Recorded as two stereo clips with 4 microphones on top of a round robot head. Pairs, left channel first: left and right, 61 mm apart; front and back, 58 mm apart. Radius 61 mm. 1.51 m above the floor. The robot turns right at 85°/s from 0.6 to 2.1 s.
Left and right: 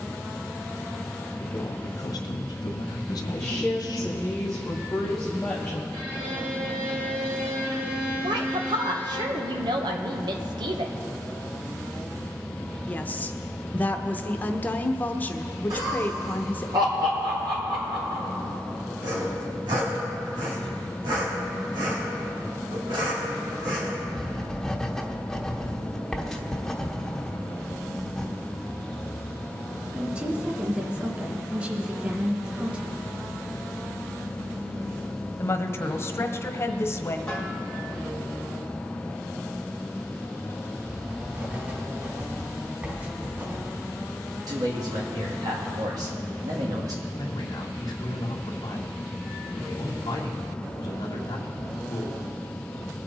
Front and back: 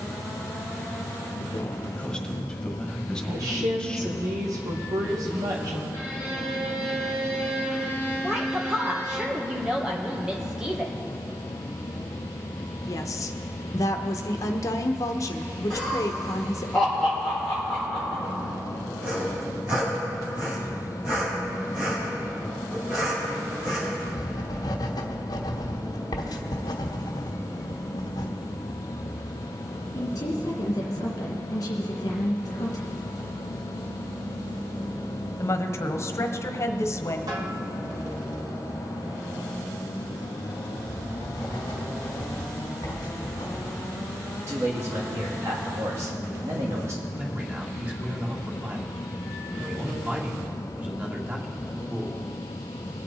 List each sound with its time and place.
1.4 s a man speaking: 20° left, 1.4 m; by 4.3 s 80° left, 1.4 m
3.3 s a woman speaking: 165° left, 1.2 m
5.9 s a violin: 105° right, 3.5 m
8.2 s a woman speaking: 95° right, 1.4 m
12.9 s a woman speaking: 30° left, 1.0 m
15.7 s laughter: 85° right, 4.5 m
19.0 s sawing: 105° right, 4.5 m
24.1 s writing: 5° left, 1.1 m
29.9 s a woman speaking: 25° right, 2.5 m
35.4 s a woman speaking: 40° left, 1.1 m
37.3 s a snare drum: 175° left, 3.5 m
40.8 s writing: 30° right, 3 m
44.4 s a man speaking: 125° right, 2.5 m
47.1 s a man speaking: 120° left, 2 m